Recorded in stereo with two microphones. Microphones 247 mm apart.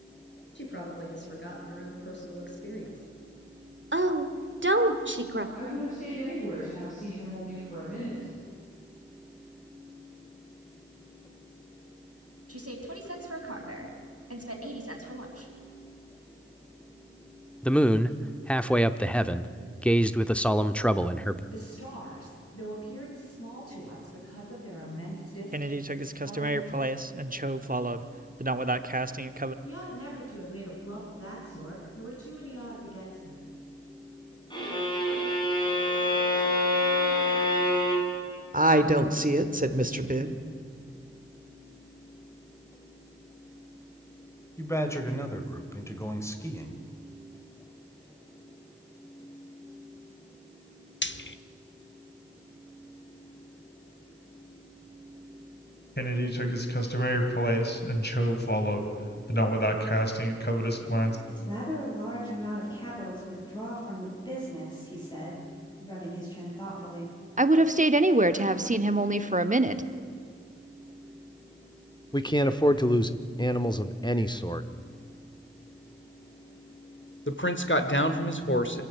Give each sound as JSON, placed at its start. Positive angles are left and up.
{"t": 0.6, "sound": "a woman speaking", "side_deg": 50, "distance_m": 6.0}
{"t": 3.9, "sound": "a woman speaking", "side_deg": -50, "distance_m": 1.8}
{"t": 5.5, "sound": "a woman speaking", "side_deg": 30, "distance_m": 8.5}
{"t": 12.5, "sound": "a woman speaking", "side_deg": -70, "distance_m": 4.5}
{"t": 17.6, "sound": "a man speaking", "side_deg": 5, "distance_m": 0.7}
{"t": 21.5, "sound": "a woman speaking", "side_deg": 65, "distance_m": 7.5}
{"t": 25.5, "sound": "a man speaking", "side_deg": -35, "distance_m": 0.9}
{"t": 29.6, "sound": "a woman speaking", "side_deg": 65, "distance_m": 5.0}
{"t": 34.5, "sound": "a violin", "side_deg": 20, "distance_m": 5.0}
{"t": 38.5, "sound": "a woman speaking", "side_deg": -35, "distance_m": 1.4}
{"t": 44.6, "sound": "a man speaking", "side_deg": 10, "distance_m": 2.0}
{"t": 51.0, "sound": "frying", "side_deg": 45, "distance_m": 0.8}
{"t": 56.0, "sound": "a man speaking", "side_deg": 45, "distance_m": 2.5}
{"t": 61.3, "sound": "a woman speaking", "side_deg": 20, "distance_m": 10.0}
{"t": 67.4, "sound": "a woman speaking", "side_deg": -30, "distance_m": 1.0}
{"t": 72.1, "sound": "a man speaking", "side_deg": 15, "distance_m": 0.9}
{"t": 77.3, "sound": "a man speaking", "side_deg": 50, "distance_m": 1.7}